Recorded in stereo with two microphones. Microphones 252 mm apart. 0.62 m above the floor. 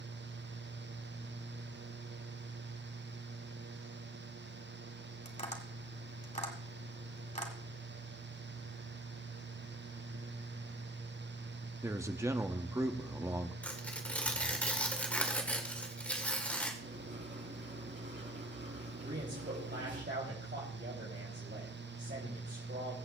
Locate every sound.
5.2 s tapping: 25° left (ahead or behind), 2 m
11.8 s a man speaking: 10° right (ahead or behind), 0.7 m
13.6 s tearing paper: 5° left (ahead or behind), 1.9 m
16.8 s writing: 40° right (ahead or behind), 7 m
19.0 s a man speaking: 40° right (ahead or behind), 4 m